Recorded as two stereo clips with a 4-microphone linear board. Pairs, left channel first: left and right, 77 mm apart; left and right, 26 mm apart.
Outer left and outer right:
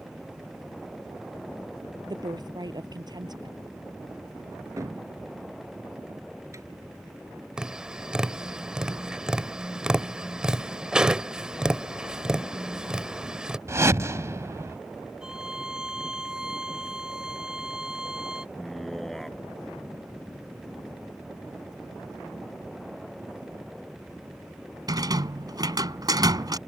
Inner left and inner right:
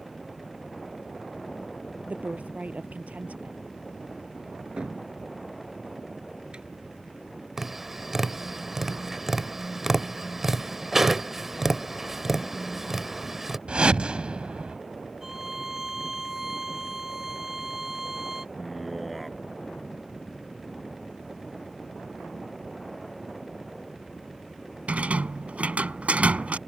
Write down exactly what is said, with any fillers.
The birthright of contentment.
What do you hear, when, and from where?
2.1 s a woman speaking: 65° right (ahead or behind)
4.8 s a cupboard door: 40° right (ahead or behind)
7.6 s tapping: 10° right (ahead or behind)
13.7 s a whoosh: 40° right (ahead or behind)
15.2 s a violin: 10° right (ahead or behind)
18.6 s a man speaking: centre (ahead or behind)
24.9 s a rattle: 60° right (ahead or behind)